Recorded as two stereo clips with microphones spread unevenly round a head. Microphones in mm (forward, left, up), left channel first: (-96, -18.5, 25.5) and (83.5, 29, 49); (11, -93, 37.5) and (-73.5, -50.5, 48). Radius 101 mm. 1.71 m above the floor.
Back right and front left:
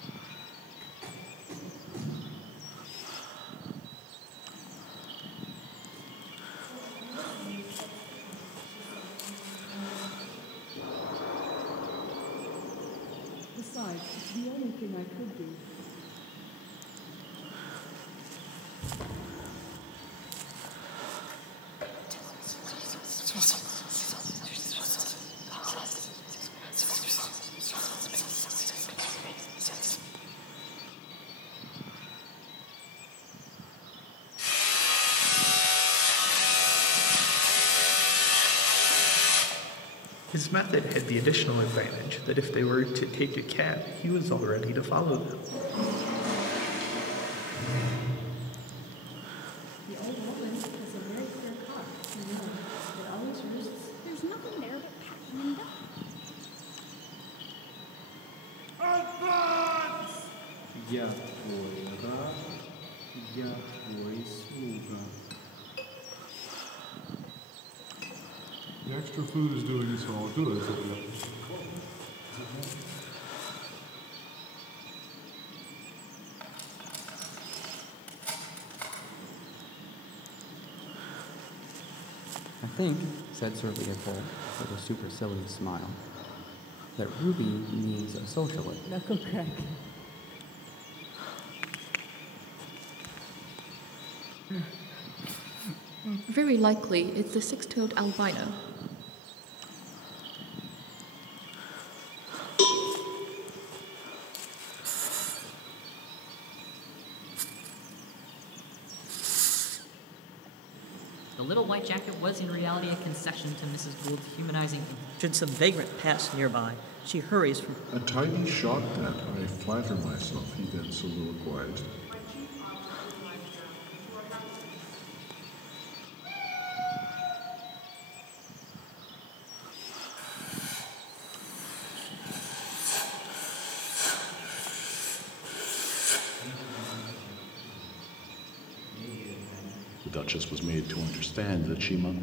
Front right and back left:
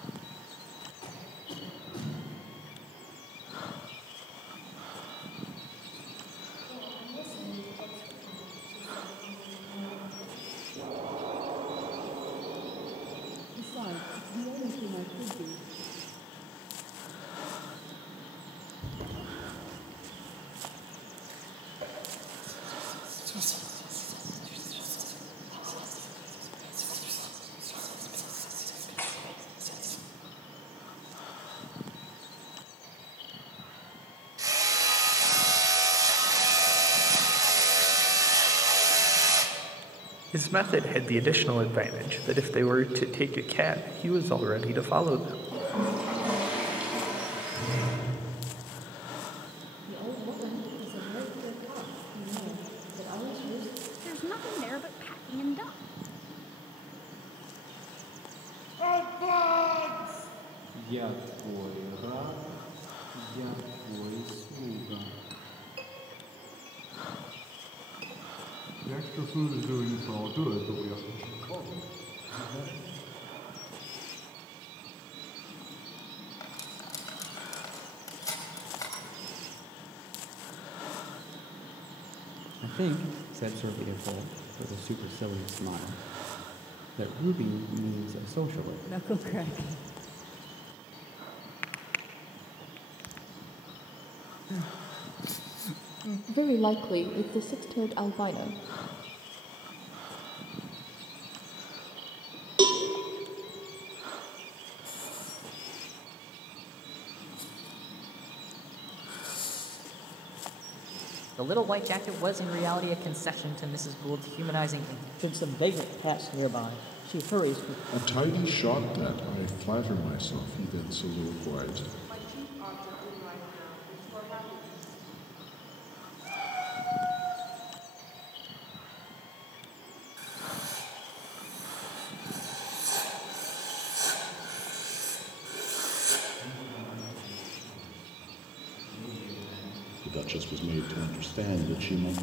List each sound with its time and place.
0.8 s tape being pulled: 60° right, 6 m
6.7 s a woman speaking: 55° right, 9.5 m
10.8 s an explosion: 165° left, 0.9 m
13.6 s a woman speaking: 135° left, 1.2 m
18.8 s footsteps: 125° left, 4.5 m; by 22.0 s 150° left, 6 m
22.1 s whispering: 105° left, 1.0 m
29.0 s tearing paper: 95° right, 3.5 m
34.4 s hammering: 155° right, 2.5 m
40.3 s a man speaking: 140° right, 1.2 m
45.5 s a toilet flushing: 130° right, 9.5 m
49.9 s a woman speaking: 160° left, 3.5 m
54.0 s a woman speaking: 105° right, 0.8 m
58.8 s a shout: 30° right, 1.7 m
60.7 s a man speaking: 155° left, 2 m
65.3 s a clink: 165° left, 2.5 m
68.9 s a man speaking: 75° left, 1.3 m
71.1 s a man speaking: 105° right, 4 m
76.4 s cutlery clinking: 80° right, 6 m
82.6 s a man speaking: 130° left, 0.9 m
88.9 s a crack: 80° right, 0.7 m
94.5 s crying: 80° right, 1.1 m
96.3 s a woman speaking: 40° left, 0.7 m
102.6 s a cowbell: 170° right, 2.5 m
104.8 s a hiss: 35° left, 0.8 m
111.4 s a man speaking: 150° right, 1.2 m
115.2 s a man speaking: 40° left, 0.6 m
117.9 s a man speaking: 60° right, 2 m
122.1 s a woman speaking: 155° right, 5.5 m
126.2 s a cat meowing: 140° right, 8.5 m
130.2 s writing: 165° right, 4.5 m
136.4 s a man speaking: 50° right, 9 m
140.1 s a man speaking: 110° left, 1.4 m